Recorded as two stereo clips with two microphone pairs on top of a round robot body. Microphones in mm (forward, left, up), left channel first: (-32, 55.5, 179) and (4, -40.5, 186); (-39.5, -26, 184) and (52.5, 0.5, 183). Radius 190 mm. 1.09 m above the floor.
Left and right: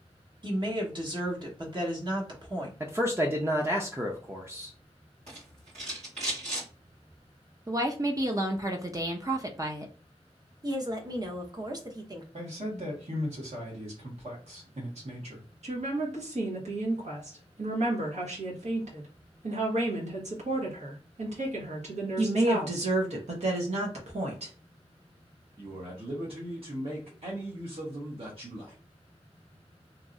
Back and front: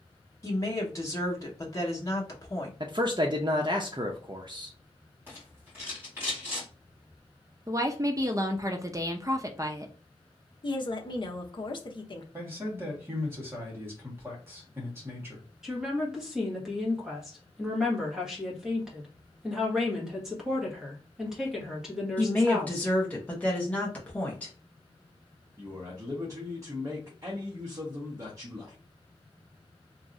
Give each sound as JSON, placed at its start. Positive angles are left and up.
{"t": 0.4, "sound": "a woman speaking", "azimuth_deg": -110, "distance_m": 1.3}
{"t": 2.8, "sound": "a man speaking", "azimuth_deg": -5, "distance_m": 0.7}
{"t": 5.3, "sound": "a rattle", "azimuth_deg": -55, "distance_m": 2.0}
{"t": 7.7, "sound": "a woman speaking", "azimuth_deg": -25, "distance_m": 0.7}
{"t": 10.6, "sound": "a woman speaking", "azimuth_deg": -125, "distance_m": 0.8}
{"t": 12.3, "sound": "a man speaking", "azimuth_deg": -50, "distance_m": 1.6}
{"t": 15.6, "sound": "a woman speaking", "azimuth_deg": -70, "distance_m": 1.4}
{"t": 22.2, "sound": "a woman speaking", "azimuth_deg": -90, "distance_m": 0.9}
{"t": 25.6, "sound": "a man speaking", "azimuth_deg": -40, "distance_m": 1.0}